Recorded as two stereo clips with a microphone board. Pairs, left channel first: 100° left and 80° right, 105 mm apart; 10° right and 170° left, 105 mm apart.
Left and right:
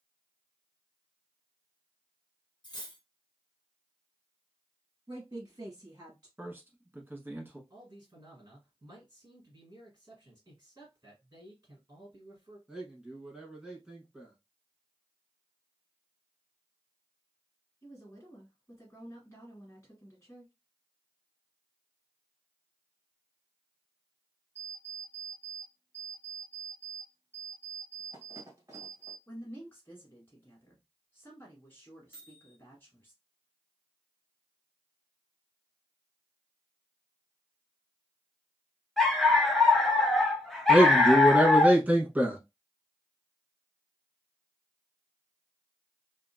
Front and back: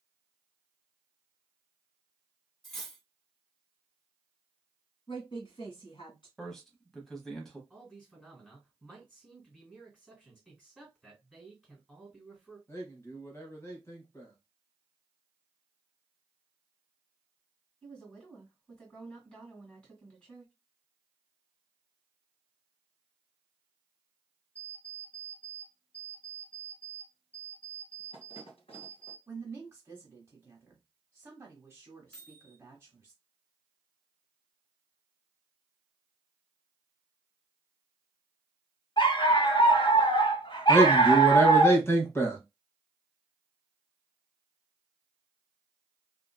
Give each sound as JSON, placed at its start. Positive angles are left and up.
{"t": 2.6, "sound": "cutlery clinking", "azimuth_deg": 75, "distance_m": 1.1}
{"t": 5.1, "sound": "a woman speaking", "azimuth_deg": -40, "distance_m": 1.6}
{"t": 6.4, "sound": "a man speaking", "azimuth_deg": -90, "distance_m": 1.0}
{"t": 7.7, "sound": "a man speaking", "azimuth_deg": -105, "distance_m": 2.0}
{"t": 12.7, "sound": "a man speaking", "azimuth_deg": -5, "distance_m": 1.0}
{"t": 17.8, "sound": "a woman speaking", "azimuth_deg": 65, "distance_m": 1.9}
{"t": 24.6, "sound": "an alarm clock", "azimuth_deg": -20, "distance_m": 1.7}
{"t": 29.3, "sound": "a woman speaking", "azimuth_deg": 135, "distance_m": 1.1}
{"t": 32.1, "sound": "a microwave", "azimuth_deg": 55, "distance_m": 1.9}
{"t": 39.0, "sound": "a dog barking", "azimuth_deg": 10, "distance_m": 0.8}
{"t": 40.7, "sound": "a man speaking", "azimuth_deg": -30, "distance_m": 1.0}